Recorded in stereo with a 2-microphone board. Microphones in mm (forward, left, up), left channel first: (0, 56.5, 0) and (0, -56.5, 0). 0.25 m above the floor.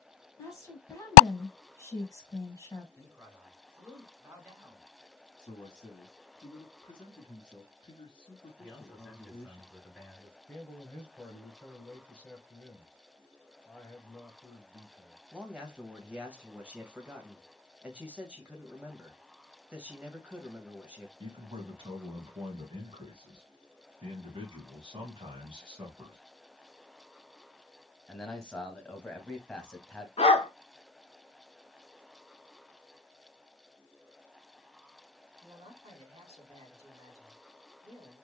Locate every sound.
0.4 s a woman speaking: 25° left (ahead or behind), 1.5 m
3.0 s a man speaking: 20° right (ahead or behind), 2.5 m
5.4 s a man speaking: 40° left (ahead or behind), 1.8 m
8.6 s a man speaking: centre (ahead or behind), 1.8 m
10.5 s a man speaking: 10° left (ahead or behind), 1.1 m
15.3 s a man speaking: 10° right (ahead or behind), 1.2 m
21.2 s a man speaking: 40° right (ahead or behind), 1.6 m
28.1 s a man speaking: 5° left (ahead or behind), 1.1 m
30.2 s a dog barking: 55° left (ahead or behind), 1.2 m
35.4 s a man speaking: 50° right (ahead or behind), 2 m